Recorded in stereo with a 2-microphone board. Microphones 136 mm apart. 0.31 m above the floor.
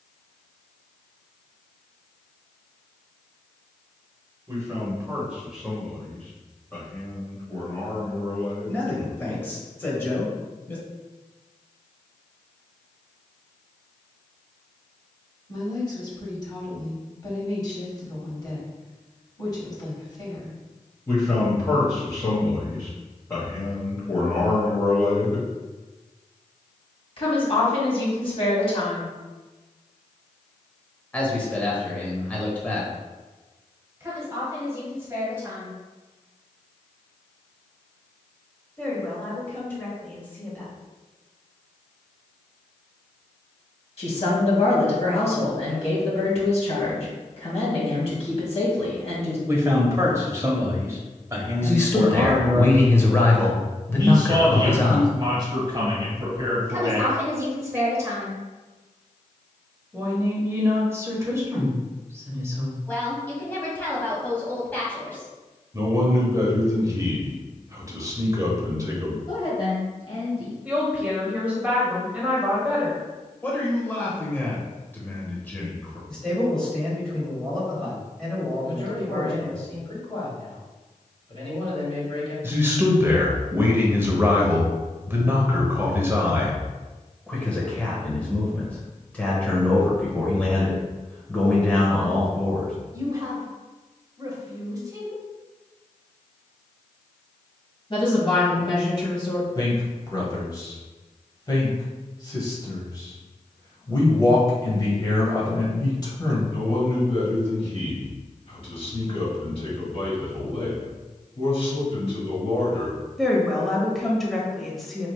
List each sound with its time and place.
4.5 s a man speaking: 25° right (ahead or behind), 1.3 m; by 8.9 s 35° left (ahead or behind), 2.5 m
8.7 s a man speaking: 15° left (ahead or behind), 1.2 m
15.5 s a woman speaking: 30° left (ahead or behind), 1.6 m
21.1 s a man speaking: 20° left (ahead or behind), 1.2 m
27.2 s a woman speaking: 45° left (ahead or behind), 1.8 m
31.1 s a man speaking: 10° left (ahead or behind), 1.1 m
34.0 s a woman speaking: 20° right (ahead or behind), 1.6 m
38.8 s a woman speaking: 15° left (ahead or behind), 1.3 m
44.0 s a man speaking: 55° left (ahead or behind), 1.9 m
49.5 s a man speaking: 20° right (ahead or behind), 1.0 m
51.6 s a man speaking: 20° left (ahead or behind), 0.8 m
54.0 s a man speaking: 30° right (ahead or behind), 1.5 m
56.7 s a woman speaking: 20° right (ahead or behind), 0.9 m
59.9 s a woman speaking: 20° right (ahead or behind), 1.1 m
62.9 s a woman speaking: 15° left (ahead or behind), 1.8 m
65.7 s a man speaking: 25° right (ahead or behind), 0.9 m
69.3 s a woman speaking: 35° left (ahead or behind), 1.4 m
70.7 s a woman speaking: 10° right (ahead or behind), 1.5 m
73.4 s a man speaking: 15° left (ahead or behind), 0.9 m
76.1 s a man speaking: 5° left (ahead or behind), 1.7 m
78.6 s a man speaking: 45° left (ahead or behind), 1.9 m
82.4 s a man speaking: 20° right (ahead or behind), 0.9 m
87.3 s a man speaking: 10° left (ahead or behind), 0.9 m
92.9 s a woman speaking: 30° right (ahead or behind), 1.3 m
97.9 s a woman speaking: 40° left (ahead or behind), 1.7 m
99.5 s a man speaking: 30° left (ahead or behind), 1.5 m
106.5 s a man speaking: 45° left (ahead or behind), 1.9 m
113.2 s a woman speaking: centre (ahead or behind), 1.0 m